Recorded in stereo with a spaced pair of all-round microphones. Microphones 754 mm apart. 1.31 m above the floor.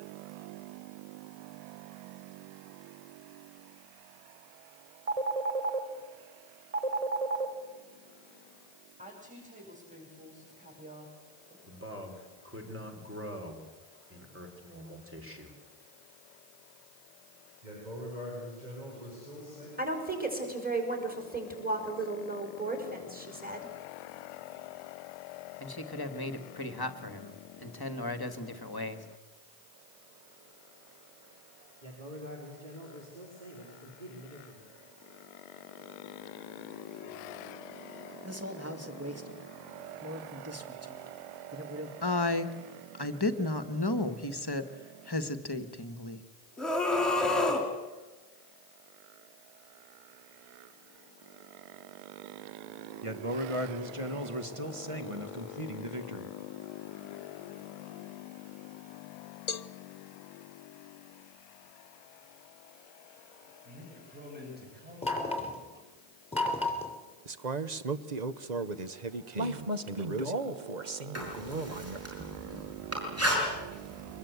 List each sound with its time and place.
5.1 s a phone ringing: 50° right (ahead or behind), 2.5 m
9.0 s a woman speaking: 10° right (ahead or behind), 6 m
11.7 s a man speaking: 15° right (ahead or behind), 4 m
17.6 s a man speaking: 70° right (ahead or behind), 6.5 m
19.8 s a woman speaking: 10° right (ahead or behind), 5 m
25.6 s a man speaking: 30° left (ahead or behind), 1.7 m
31.8 s a man speaking: 85° right, 3.5 m
38.2 s a man speaking: 20° right (ahead or behind), 2.5 m
42.0 s a woman speaking: 30° left (ahead or behind), 1.4 m
46.6 s a scream: centre (ahead or behind), 3.5 m
53.0 s a man speaking: 45° right (ahead or behind), 1.7 m
59.5 s a cowbell: 60° left (ahead or behind), 0.8 m
63.6 s a man speaking: 10° right (ahead or behind), 6.5 m
65.0 s knocking: 10° left (ahead or behind), 3.5 m
67.2 s a man speaking: 60° right (ahead or behind), 1.2 m
69.3 s a man speaking: 70° right (ahead or behind), 1.6 m
71.2 s writing: 20° right (ahead or behind), 6 m